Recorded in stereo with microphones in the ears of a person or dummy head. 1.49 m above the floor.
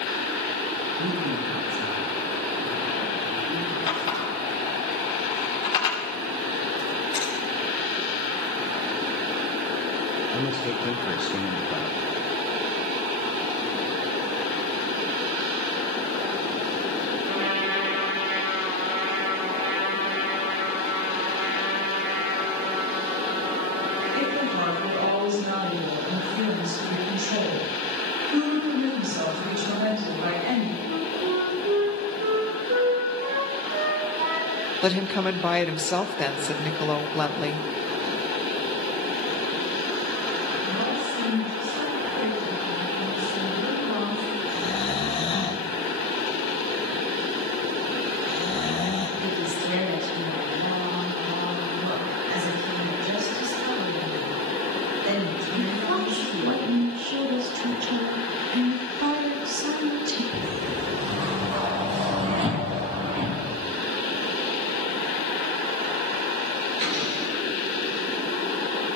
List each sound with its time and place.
1.0 s a man speaking: 75° right (ahead or behind), 2 m; by 4.4 s 80° right, 5.5 m
3.9 s a running tap: 25° left (ahead or behind), 6.5 m
10.3 s a man speaking: 5° left (ahead or behind), 1.3 m
17.2 s a trumpet: 40° right (ahead or behind), 6 m
24.1 s a woman speaking: 65° right (ahead or behind), 9.5 m
30.8 s a flute: 55° right (ahead or behind), 4 m
34.8 s a woman speaking: 5° left (ahead or behind), 1.1 m
40.6 s a woman speaking: 65° right (ahead or behind), 8.5 m
44.5 s snoring: 30° left (ahead or behind), 1.7 m
49.2 s a woman speaking: 75° right (ahead or behind), 8.5 m
55.5 s a woman speaking: 65° right (ahead or behind), 2.5 m
60.3 s a whoosh: 35° right (ahead or behind), 4 m
66.8 s a cupboard door: 40° right (ahead or behind), 7.5 m